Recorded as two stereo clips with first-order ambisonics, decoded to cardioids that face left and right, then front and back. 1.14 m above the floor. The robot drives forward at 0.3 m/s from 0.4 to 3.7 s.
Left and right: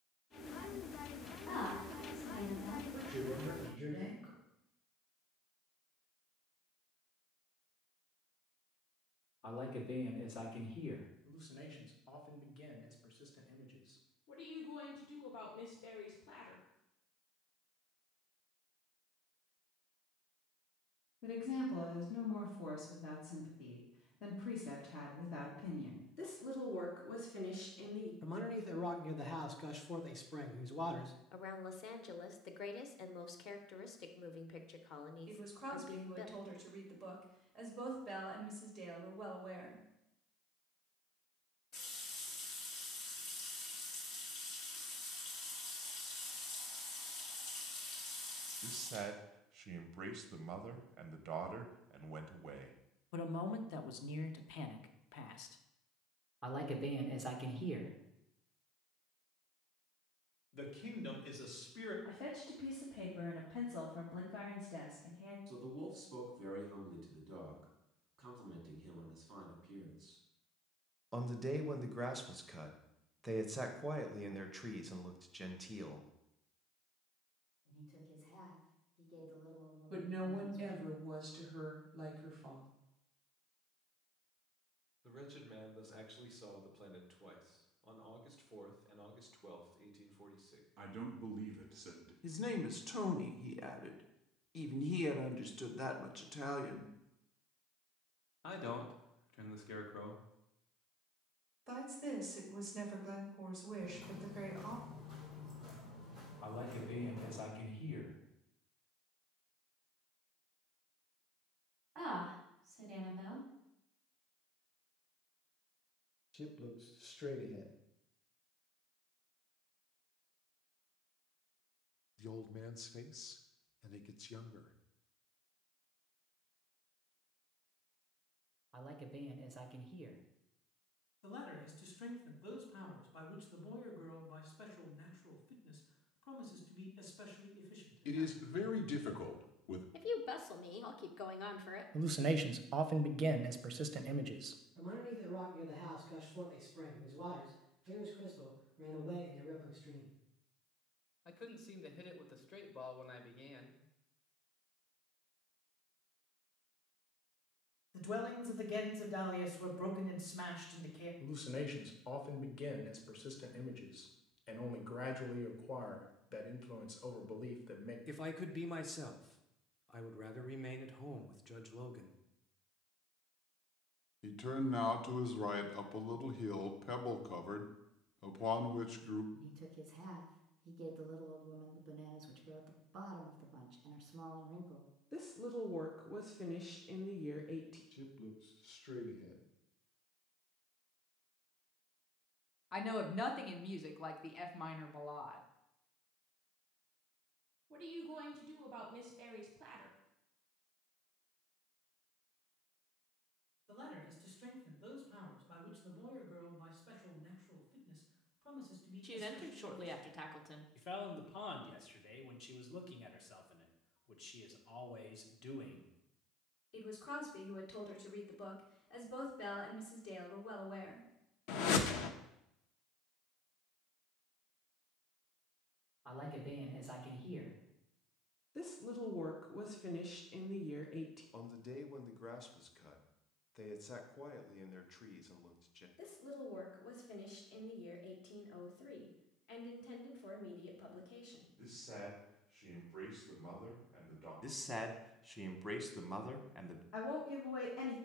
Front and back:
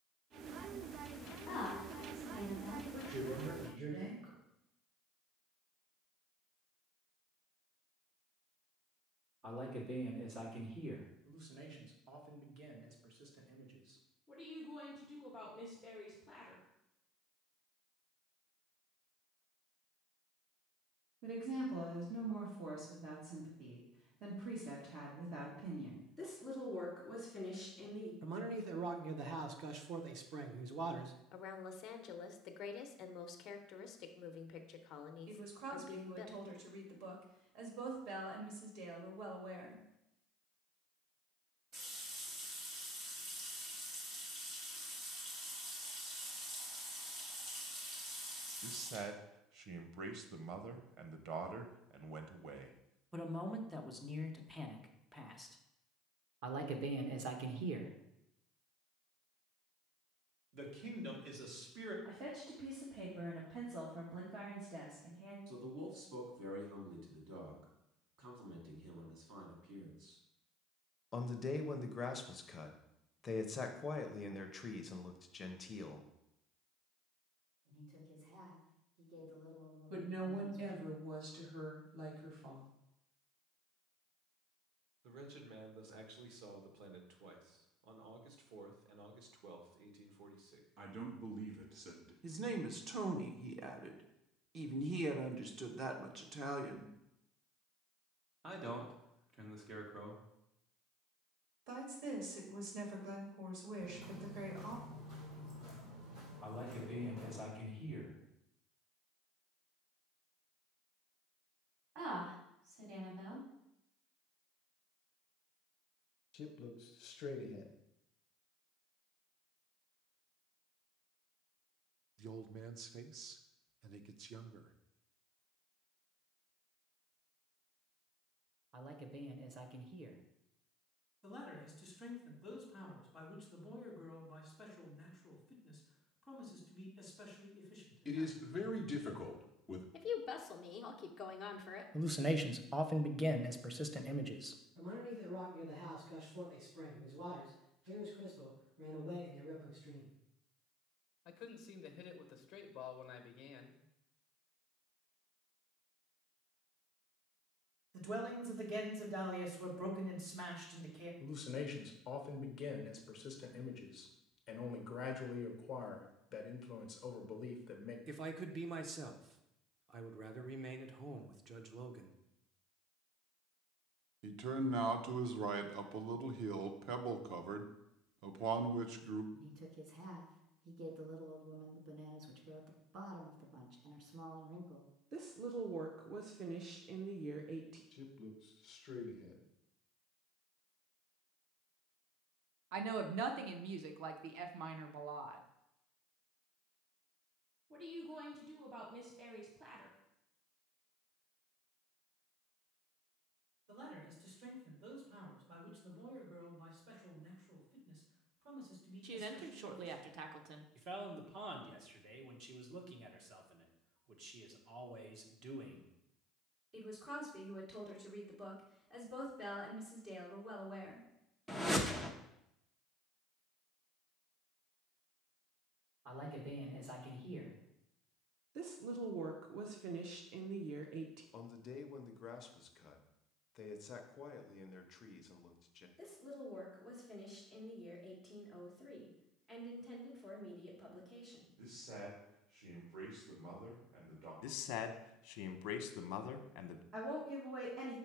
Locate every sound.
1.5 s a woman speaking: 50° left, 1.7 m; by 2.9 s 65° left, 1.4 m
2.9 s a man speaking: 170° right, 1.3 m
9.4 s a man speaking: 125° left, 1.8 m
11.2 s a man speaking: 150° left, 1.6 m
14.3 s a woman speaking: 90° left, 1.2 m
21.2 s a woman speaking: 140° left, 1.4 m
26.2 s a woman speaking: 100° left, 2 m
28.2 s a man speaking: 165° left, 0.8 m
31.3 s a woman speaking: 45° left, 0.7 m
35.3 s a woman speaking: 170° right, 1.7 m
41.7 s a running tap: 135° left, 1.8 m
48.6 s a man speaking: 140° right, 0.7 m
53.1 s a man speaking: 95° left, 0.7 m
56.4 s a man speaking: straight behind, 0.9 m
60.5 s a man speaking: 145° left, 1.7 m
62.0 s a woman speaking: 135° left, 1.4 m
65.5 s a man speaking: 155° right, 2 m
71.1 s a man speaking: 15° right, 0.5 m
77.7 s a woman speaking: 155° left, 2.5 m
79.9 s a woman speaking: 160° right, 2.5 m
85.0 s a man speaking: 175° left, 1.2 m
90.8 s a man speaking: 140° right, 1.5 m
92.2 s a woman speaking: 145° left, 0.7 m
98.4 s a man speaking: 115° left, 1.0 m
101.7 s a woman speaking: 170° right, 1.8 m
103.8 s footsteps: 125° left, 2 m; by 107.4 s 175° right, 4 m
106.4 s a man speaking: 105° left, 2 m
112.0 s a woman speaking: 160° right, 2.5 m
116.3 s a man speaking: 25° left, 0.9 m
122.2 s a man speaking: 140° left, 0.5 m
128.7 s a man speaking: 160° right, 0.7 m
131.2 s a man speaking: 95° left, 2.0 m
138.1 s a man speaking: 85° left, 0.9 m
139.9 s a woman speaking: 75° left, 0.9 m
141.9 s a man speaking: 105° right, 0.5 m
144.8 s a man speaking: 160° right, 3 m
151.2 s a man speaking: 40° left, 0.9 m
157.9 s a man speaking: 140° left, 1.7 m
161.2 s a man speaking: 55° left, 1.0 m
168.1 s a man speaking: 155° left, 0.6 m
174.2 s a man speaking: 150° left, 0.7 m
179.3 s a woman speaking: 140° right, 1.5 m
185.1 s a woman speaking: 165° left, 0.6 m
187.9 s a man speaking: 55° left, 1.0 m
192.7 s a woman speaking: 160° left, 0.5 m
197.7 s a woman speaking: 135° right, 0.9 m
203.7 s a man speaking: 170° left, 3.5 m
209.0 s a woman speaking: 175° left, 0.7 m
210.8 s a man speaking: 140° left, 1.0 m
216.7 s a woman speaking: 120° left, 2.5 m
221.5 s a whoosh: 100° left, 0.6 m
226.1 s a man speaking: 170° left, 3 m
228.6 s a woman speaking: 160° left, 0.6 m
231.3 s a man speaking: 40° left, 0.7 m
236.0 s a woman speaking: 100° left, 1.4 m
241.6 s a man speaking: straight behind, 1.6 m
244.4 s a man speaking: 5° left, 0.7 m
246.9 s a woman speaking: 130° left, 1.0 m